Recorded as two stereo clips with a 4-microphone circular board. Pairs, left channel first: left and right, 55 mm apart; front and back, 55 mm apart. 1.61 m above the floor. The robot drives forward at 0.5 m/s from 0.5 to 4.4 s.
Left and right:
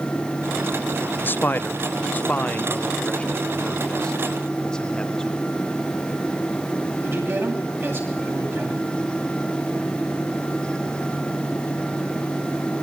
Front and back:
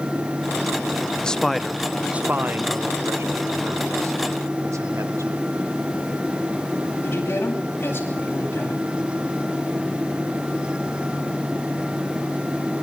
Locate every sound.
1.2 s a man speaking: 65° left, 0.6 m; by 5.4 s 165° left, 1.6 m
7.0 s a man speaking: 50° right, 9 m